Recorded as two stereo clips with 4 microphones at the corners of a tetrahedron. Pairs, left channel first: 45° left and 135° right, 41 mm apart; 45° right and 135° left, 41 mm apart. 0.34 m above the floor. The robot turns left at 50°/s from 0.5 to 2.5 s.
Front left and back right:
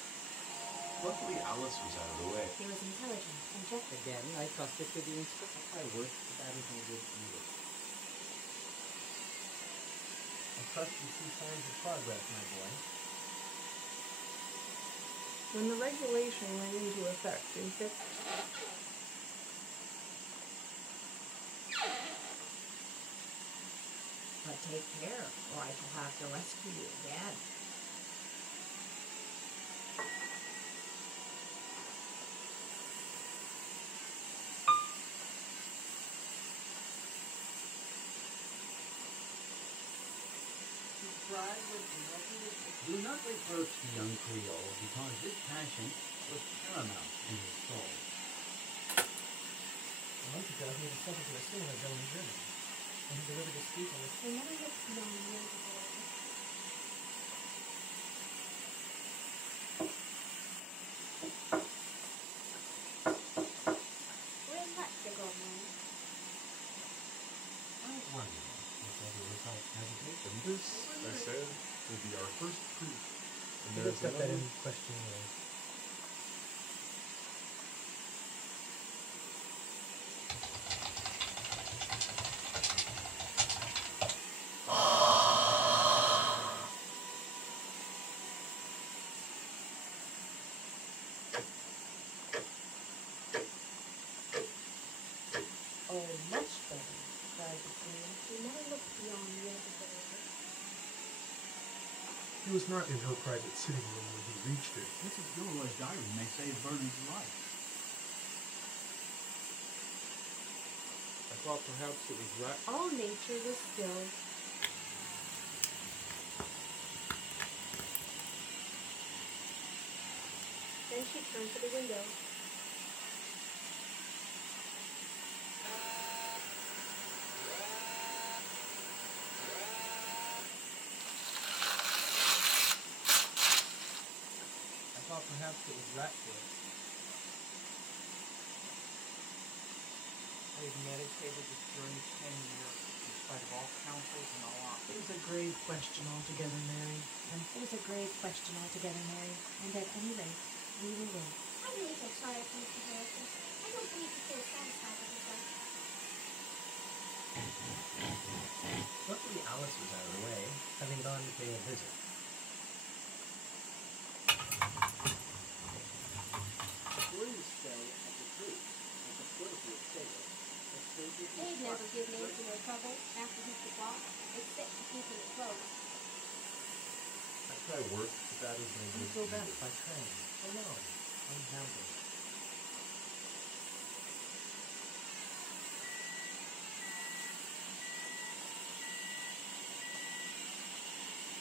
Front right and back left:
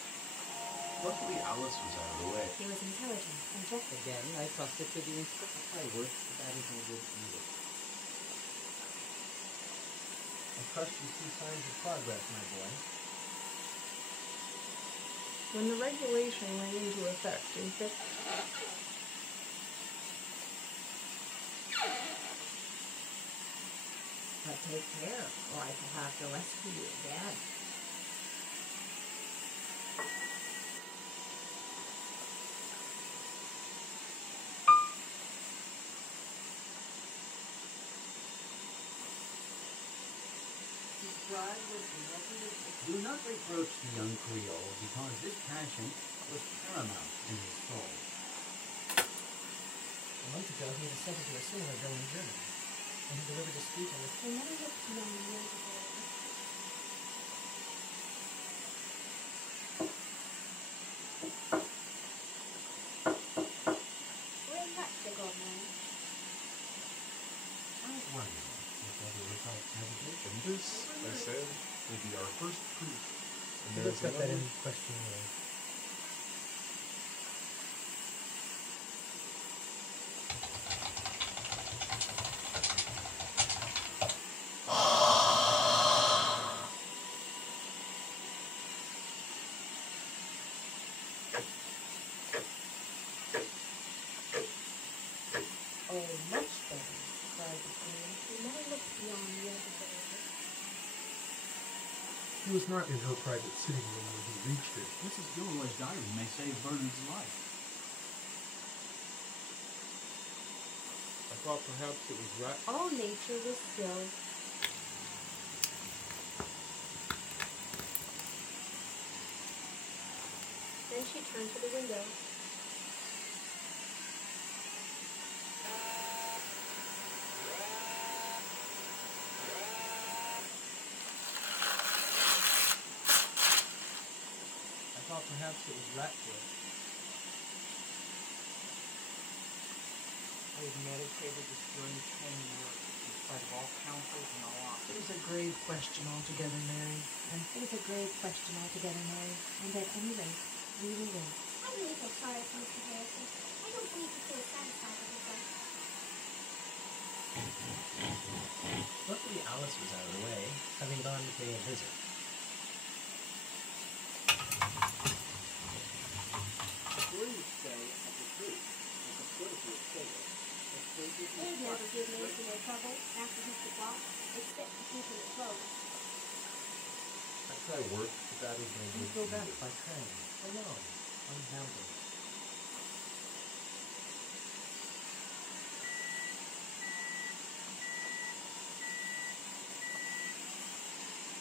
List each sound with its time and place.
1.0 s a man speaking: 10° left, 1.8 m; by 2.5 s 65° right, 1.8 m
2.6 s a woman speaking: 35° left, 1.5 m
3.9 s a man speaking: 20° left, 0.9 m
5.5 s a man speaking: 145° left, 2 m
10.6 s a man speaking: 140° right, 1.7 m
15.5 s a woman speaking: 125° right, 0.8 m
18.0 s a squeak: 70° right, 1.1 m
24.4 s a woman speaking: 130° left, 2 m
30.0 s a piano: 40° right, 0.9 m
34.7 s a piano: 30° right, 0.9 m
41.0 s a woman speaking: 175° left, 3 m
42.8 s a man speaking: 175° left, 2.5 m
48.9 s crushing: 165° right, 1.0 m
50.2 s a man speaking: 45° left, 1.1 m
54.2 s a woman speaking: 160° left, 1.6 m
59.8 s knocking: 155° left, 3 m
64.5 s a woman speaking: 35° right, 1.0 m
67.8 s a man speaking: 170° left, 3.5 m
70.2 s a man speaking: 140° right, 0.9 m
73.7 s a man speaking: 115° left, 1.0 m
80.3 s typing on a keyboard: 165° left, 1.7 m
84.7 s breathing: 125° right, 1.2 m
91.3 s ticking: 145° left, 3 m
95.9 s a woman speaking: 50° right, 1.7 m
98.3 s a woman speaking: 115° right, 1.7 m
102.5 s a man speaking: 120° left, 1.5 m
105.0 s a man speaking: 110° right, 1.8 m
111.3 s a man speaking: 115° left, 1.0 m
112.7 s a woman speaking: 175° left, 0.9 m
114.6 s tearing paper: 10° left, 0.7 m
120.9 s a woman speaking: 5° right, 1.2 m
125.6 s a phone buzzing: straight behind, 2 m
131.0 s tearing paper: 145° left, 0.6 m
134.9 s a man speaking: 155° right, 1.7 m
140.6 s a woman speaking: 155° left, 2.5 m
144.9 s a woman speaking: 110° right, 1.6 m
147.5 s a woman speaking: 140° left, 1.9 m
151.6 s a woman speaking: 155° left, 2 m
157.3 s sawing: 165° left, 1.8 m
159.1 s a man speaking: 45° left, 1.2 m
164.3 s a rattle: 155° right, 1.8 m
167.1 s a man speaking: 150° left, 2.5 m
171.4 s a woman speaking: 145° left, 2 m
177.5 s a man speaking: 145° left, 3 m
178.9 s a man speaking: 25° left, 1.2 m
185.8 s a microwave: 155° left, 1.3 m